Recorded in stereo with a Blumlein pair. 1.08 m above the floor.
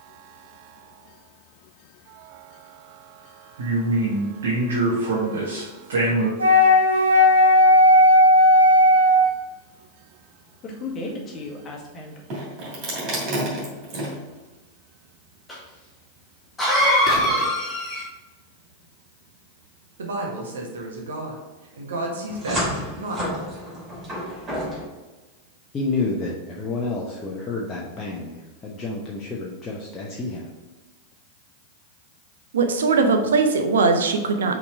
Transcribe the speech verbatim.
You mean danger from this family? But who did it to you? Asked Andrew. The Bible says there is a God, and God sees better than God. He knew that everyone else who had heard that bang had jumped and shivered just as he had. What sort of a place it was she could not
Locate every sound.
3.6 s a man speaking: 60° right, 1.5 m
6.4 s a flute: 70° right, 1.9 m
10.6 s a woman speaking: 25° left, 1.7 m
12.3 s dripping: 35° right, 2.5 m
15.5 s a cough: 10° left, 1.8 m
17.1 s whispering: 20° left, 2.5 m
20.0 s a woman speaking: 65° right, 1.6 m
22.3 s a cupboard door: 20° right, 3 m
25.7 s a man speaking: 20° left, 1.0 m
32.5 s a woman speaking: 65° right, 0.8 m